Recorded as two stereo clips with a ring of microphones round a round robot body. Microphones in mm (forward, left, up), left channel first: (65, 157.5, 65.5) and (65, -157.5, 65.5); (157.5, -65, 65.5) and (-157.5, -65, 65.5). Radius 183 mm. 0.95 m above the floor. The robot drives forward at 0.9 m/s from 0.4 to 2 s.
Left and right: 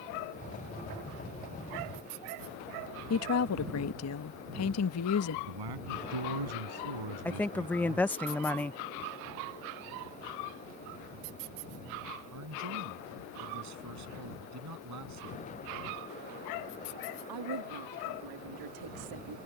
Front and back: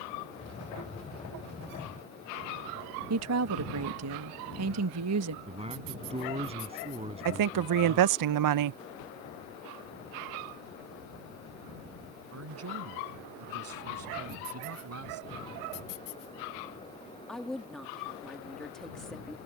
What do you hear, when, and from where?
3.1 s a woman speaking: 135° left
5.5 s a man speaking: 110° right
7.2 s a woman speaking: 175° left
12.3 s a man speaking: 135° right
17.3 s a woman speaking: 90° right